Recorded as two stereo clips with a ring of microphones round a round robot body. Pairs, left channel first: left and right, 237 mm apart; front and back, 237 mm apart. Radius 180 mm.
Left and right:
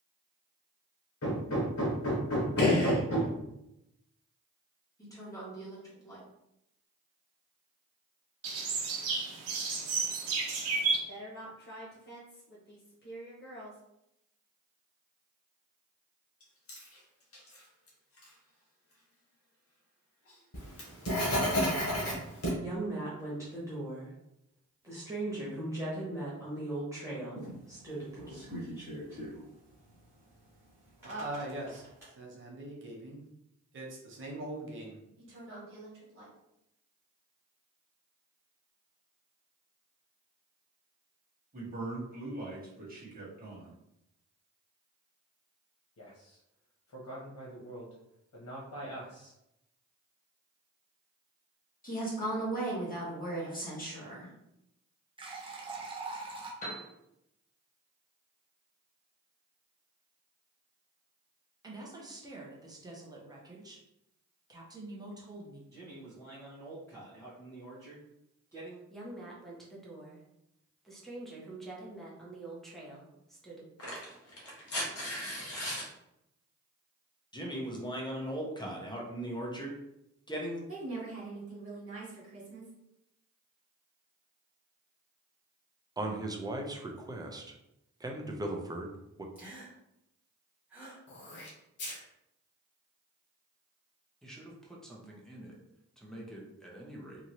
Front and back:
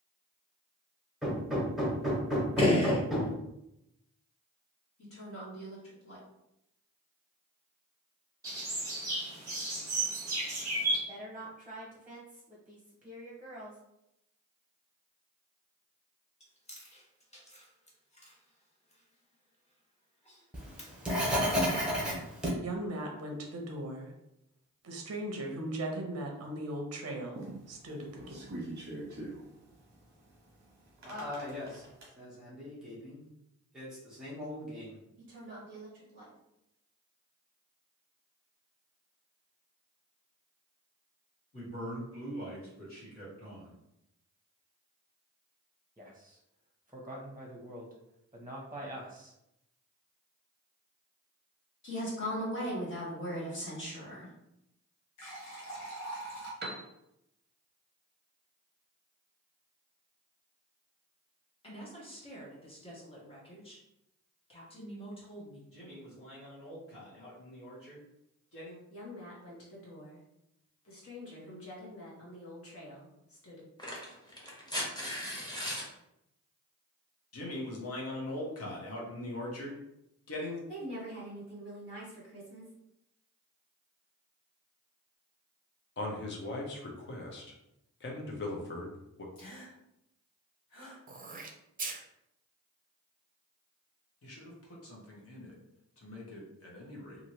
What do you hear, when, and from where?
1.2 s hammering: 90° left, 0.8 m
2.6 s a gunshot: 60° left, 0.5 m
5.0 s a woman speaking: 15° left, 1.7 m
8.4 s a bird: 100° right, 0.8 m
11.1 s a woman speaking: 95° left, 1.0 m
16.4 s chewing: 65° left, 1.1 m
20.5 s writing: 95° left, 0.9 m
22.6 s a woman speaking: 170° right, 0.6 m
27.4 s a squeak: 170° right, 0.9 m
31.0 s a man speaking: 90° right, 0.8 m
35.2 s a woman speaking: 135° right, 1.0 m
41.5 s a man speaking: 35° right, 1.6 m
46.0 s a man speaking: 100° left, 0.8 m
51.8 s a woman speaking: 35° left, 1.6 m
55.2 s a running tap: 20° right, 0.8 m
56.6 s a piano: 145° left, 0.7 m
61.6 s a woman speaking: 35° right, 0.9 m
65.7 s a man speaking: 10° left, 1.2 m
68.9 s a woman speaking: straight ahead, 1.3 m
73.8 s tearing paper: 75° left, 1.1 m
77.3 s a man speaking: 15° left, 0.9 m
80.7 s a woman speaking: 70° right, 1.6 m
86.0 s a man speaking: 20° right, 0.7 m
89.3 s a gasp: 5° right, 1.5 m
91.1 s throat clearing: 125° left, 0.6 m
94.2 s a man speaking: straight ahead, 1.1 m